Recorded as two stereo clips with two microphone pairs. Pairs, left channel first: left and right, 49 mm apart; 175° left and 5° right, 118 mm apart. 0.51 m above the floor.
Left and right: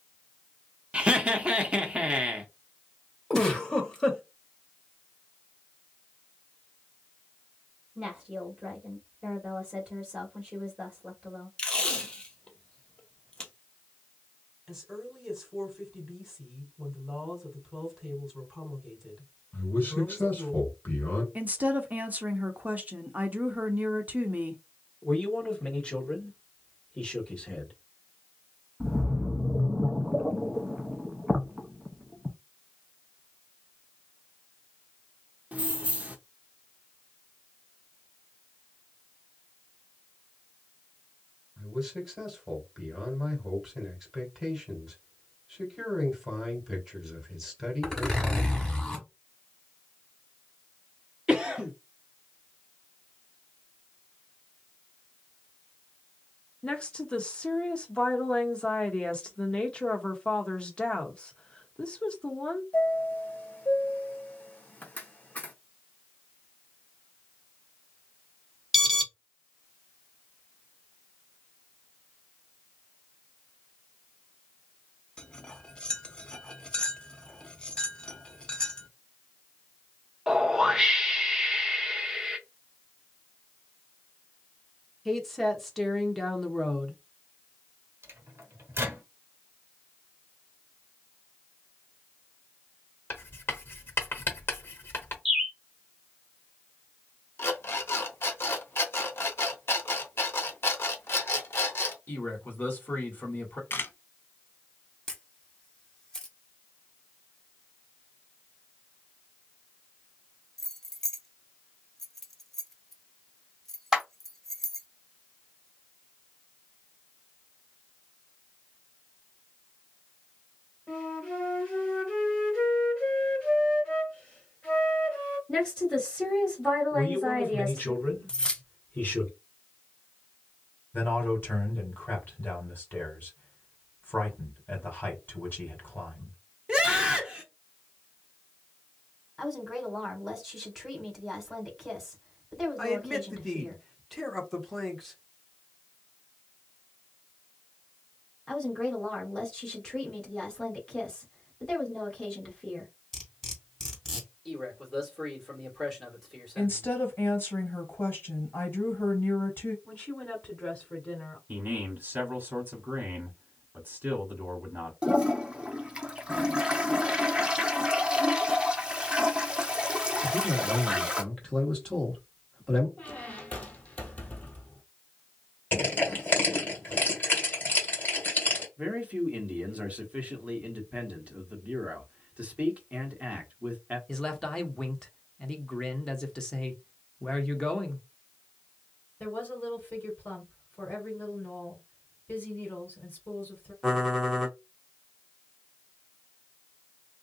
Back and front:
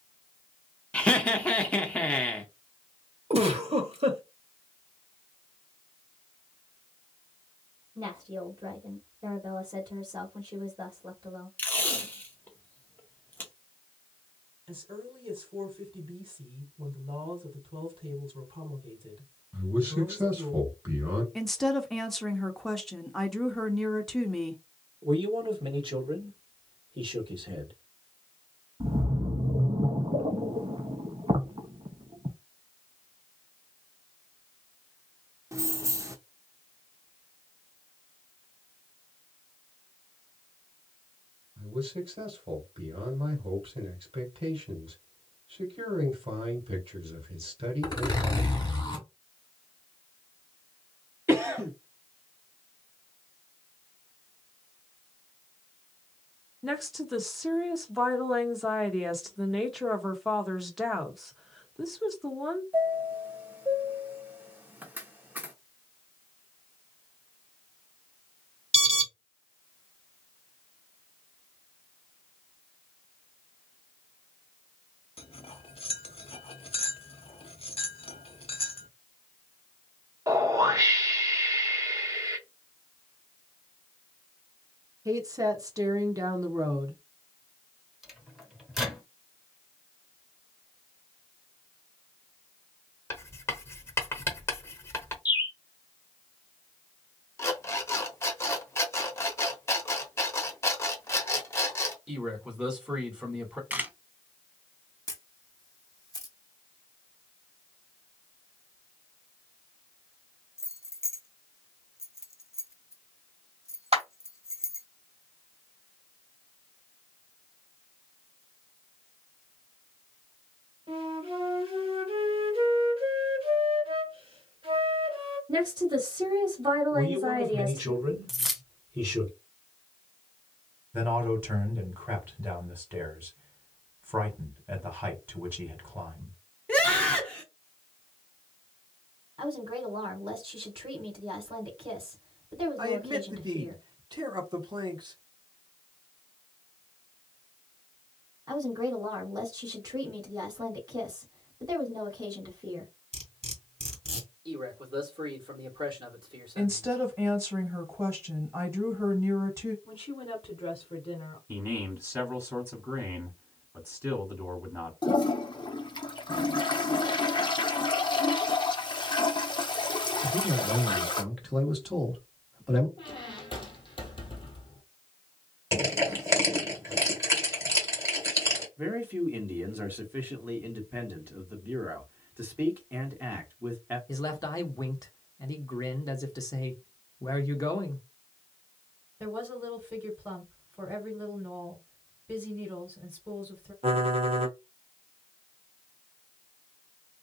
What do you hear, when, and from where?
0.9 s laughter: 115° right, 0.7 m
3.3 s a giggle: 10° left, 1.1 m
8.0 s a woman speaking: 25° right, 1.4 m
11.6 s tape being pulled: 120° left, 0.8 m
14.7 s a woman speaking: 10° right, 1.9 m
19.5 s a man speaking: 60° left, 1.9 m
21.4 s a woman speaking: 95° right, 0.8 m
25.0 s a man speaking: 25° left, 1.3 m
28.8 s a splash: 25° right, 0.7 m
35.5 s keys jangling: 50° right, 0.5 m
41.6 s a man speaking: 10° right, 1.8 m
47.8 s a zipper: 160° left, 1.6 m
51.3 s a cough: 35° right, 1.2 m
56.6 s a woman speaking: 80° left, 0.7 m
62.7 s a chime: 60° left, 0.9 m
68.7 s an alarm: 10° right, 0.8 m
75.2 s cutlery clinking: 155° left, 0.6 m
80.3 s a whoosh: 25° right, 0.7 m
85.0 s a woman speaking: 5° left, 0.8 m
88.0 s a microwave: 90° right, 1.1 m
93.1 s writing: 110° left, 1.0 m
95.2 s a bird: straight behind, 1.0 m
97.4 s an alarm clock: 110° left, 0.8 m
102.1 s a man speaking: 70° left, 1.9 m
103.7 s a camera shutter: 65° left, 0.6 m
105.1 s a camera shutter: 150° left, 1.0 m
110.6 s keys jangling: 160° left, 0.5 m
113.9 s a clap: 5° right, 1.7 m
120.9 s a flute: 20° left, 1.6 m
125.5 s a woman speaking: 20° left, 1.4 m
126.9 s a man speaking: 65° left, 1.9 m
128.3 s keys jangling: 75° left, 0.5 m
130.9 s a man speaking: 60° left, 1.9 m
136.7 s a scream: 120° right, 1.1 m
139.4 s a woman speaking: straight ahead, 1.9 m
142.8 s a man speaking: straight ahead, 1.0 m
148.5 s a woman speaking: 25° left, 1.4 m
153.1 s cutlery clinking: 5° left, 1.6 m
154.4 s a man speaking: straight ahead, 1.7 m
156.6 s a woman speaking: 55° left, 1.8 m
159.8 s a woman speaking: 160° left, 1.3 m
161.5 s a man speaking: 65° right, 1.4 m
165.0 s a toilet flushing: 155° right, 0.6 m
170.2 s a man speaking: 75° left, 1.3 m
173.0 s a squeak: 140° left, 1.0 m
175.7 s crushing: 55° left, 1.8 m
178.8 s a man speaking: 60° right, 1.0 m
184.1 s a man speaking: 145° left, 0.8 m
189.2 s a woman speaking: 65° left, 2 m
193.8 s typing on a keyboard: 5° right, 0.9 m